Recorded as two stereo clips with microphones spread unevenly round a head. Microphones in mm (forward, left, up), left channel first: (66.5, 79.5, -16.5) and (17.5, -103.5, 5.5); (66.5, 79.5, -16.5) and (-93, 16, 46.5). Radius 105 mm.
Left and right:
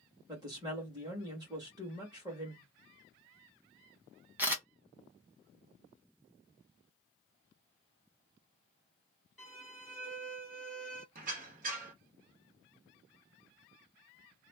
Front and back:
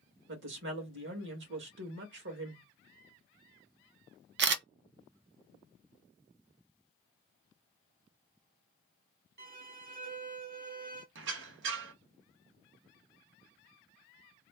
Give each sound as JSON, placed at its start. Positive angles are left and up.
{"t": 0.3, "sound": "a woman speaking", "azimuth_deg": 180, "distance_m": 1.6}
{"t": 4.4, "sound": "a camera shutter", "azimuth_deg": 170, "distance_m": 0.7}
{"t": 9.4, "sound": "a violin", "azimuth_deg": 165, "distance_m": 1.9}
{"t": 11.2, "sound": "a squeak", "azimuth_deg": -160, "distance_m": 0.7}